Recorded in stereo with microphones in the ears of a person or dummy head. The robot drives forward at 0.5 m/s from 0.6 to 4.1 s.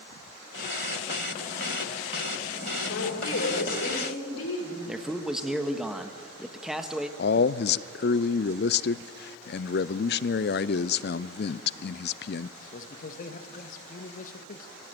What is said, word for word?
Their food was nearly gone, yet the castaway... All his early realistic and revolutionary ideas found vent in his piano. Was because they have to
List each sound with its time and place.
2.8 s a woman speaking: 85° left, 5 m
4.9 s a man speaking: centre (ahead or behind), 1.4 m
7.2 s a man speaking: 50° left (ahead or behind), 0.5 m
12.6 s a man speaking: 50° left (ahead or behind), 1.5 m